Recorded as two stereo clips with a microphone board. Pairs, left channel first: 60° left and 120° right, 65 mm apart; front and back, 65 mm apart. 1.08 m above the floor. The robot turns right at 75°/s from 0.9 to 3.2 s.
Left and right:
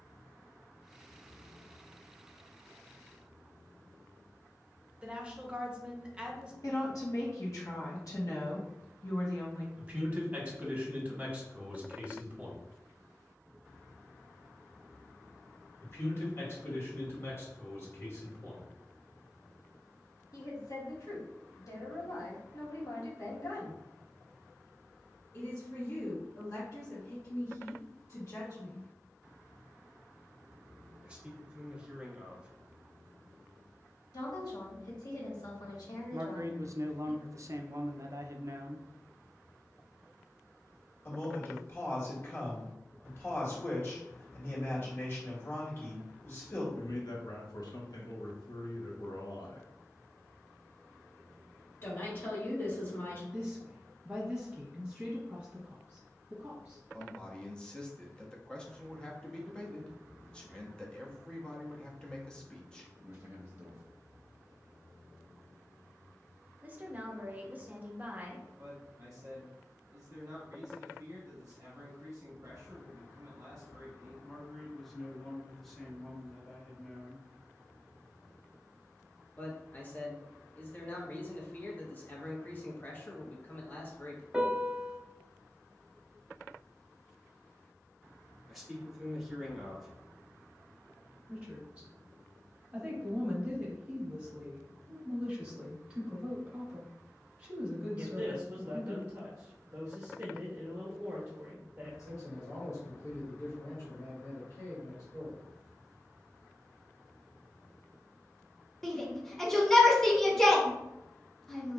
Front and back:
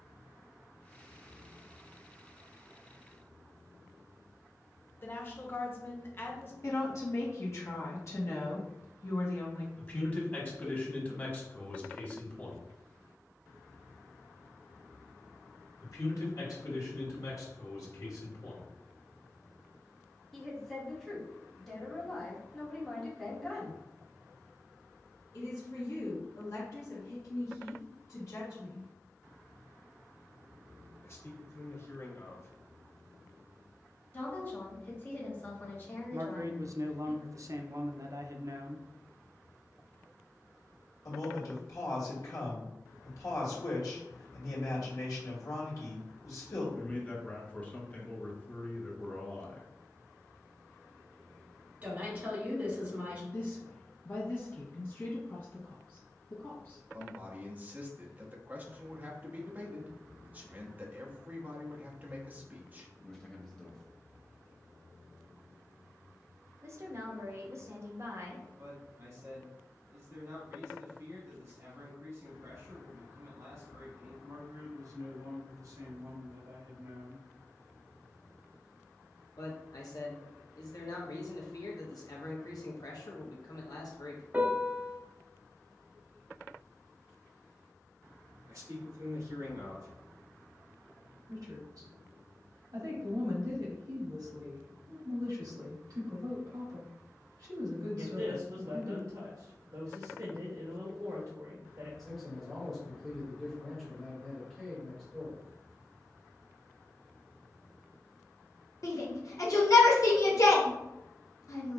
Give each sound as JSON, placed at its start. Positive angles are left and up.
{"t": 5.0, "sound": "a woman speaking", "azimuth_deg": -50, "distance_m": 0.8}
{"t": 6.6, "sound": "a woman speaking", "azimuth_deg": 40, "distance_m": 1.2}
{"t": 9.8, "sound": "a man speaking", "azimuth_deg": -55, "distance_m": 1.3}
{"t": 15.8, "sound": "a man speaking", "azimuth_deg": 15, "distance_m": 2.0}
{"t": 20.3, "sound": "a woman speaking", "azimuth_deg": 85, "distance_m": 1.5}
{"t": 25.3, "sound": "a woman speaking", "azimuth_deg": 35, "distance_m": 1.5}
{"t": 31.0, "sound": "a man speaking", "azimuth_deg": -50, "distance_m": 1.0}
{"t": 34.1, "sound": "a woman speaking", "azimuth_deg": 60, "distance_m": 1.6}
{"t": 36.1, "sound": "a man speaking", "azimuth_deg": -150, "distance_m": 0.5}
{"t": 41.0, "sound": "a man speaking", "azimuth_deg": 10, "distance_m": 1.8}
{"t": 46.8, "sound": "a man speaking", "azimuth_deg": 70, "distance_m": 1.1}
{"t": 51.8, "sound": "a woman speaking", "azimuth_deg": 115, "distance_m": 2.0}
{"t": 53.3, "sound": "a woman speaking", "azimuth_deg": -55, "distance_m": 1.2}
{"t": 56.9, "sound": "a man speaking", "azimuth_deg": 130, "distance_m": 0.9}
{"t": 63.0, "sound": "a man speaking", "azimuth_deg": -65, "distance_m": 0.9}
{"t": 66.6, "sound": "a woman speaking", "azimuth_deg": -175, "distance_m": 0.8}
{"t": 68.6, "sound": "a man speaking", "azimuth_deg": -150, "distance_m": 1.0}
{"t": 74.2, "sound": "a man speaking", "azimuth_deg": 145, "distance_m": 1.1}
{"t": 79.4, "sound": "a man speaking", "azimuth_deg": 0, "distance_m": 1.1}
{"t": 84.3, "sound": "a piano", "azimuth_deg": 180, "distance_m": 0.8}
{"t": 88.5, "sound": "a man speaking", "azimuth_deg": 150, "distance_m": 1.8}
{"t": 91.3, "sound": "a woman speaking", "azimuth_deg": 165, "distance_m": 1.8}
{"t": 98.0, "sound": "a man speaking", "azimuth_deg": 175, "distance_m": 1.0}
{"t": 102.0, "sound": "a man speaking", "azimuth_deg": 95, "distance_m": 1.8}
{"t": 108.8, "sound": "a shout", "azimuth_deg": -25, "distance_m": 1.0}